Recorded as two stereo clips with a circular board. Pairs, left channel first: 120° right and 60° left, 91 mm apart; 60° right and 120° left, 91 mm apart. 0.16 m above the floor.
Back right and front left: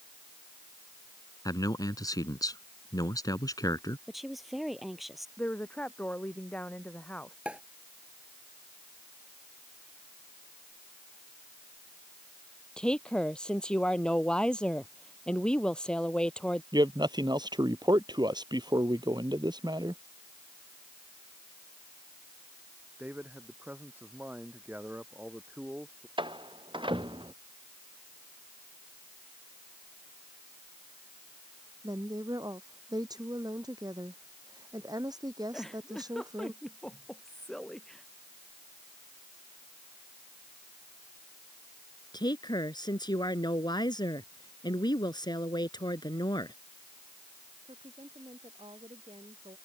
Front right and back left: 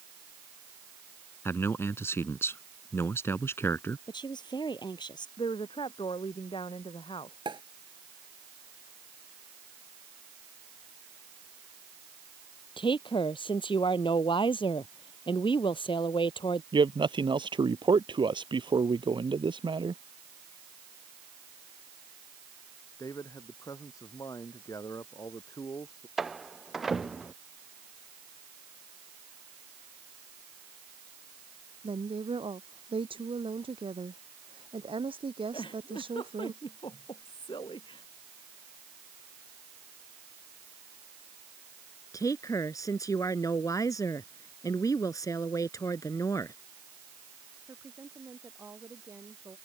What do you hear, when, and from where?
1.4 s a man speaking: 110° right
4.1 s a woman speaking: 30° right
5.4 s a woman speaking: 45° right
7.5 s a pop: 135° left
12.8 s a woman speaking: 40° right
16.7 s a man speaking: 95° left
23.0 s a man speaking: 10° right
26.2 s a door slam: 30° left
31.8 s a woman speaking: 105° left
35.5 s a giggle: 35° right
42.1 s a woman speaking: 100° right
47.7 s a woman speaking: 55° left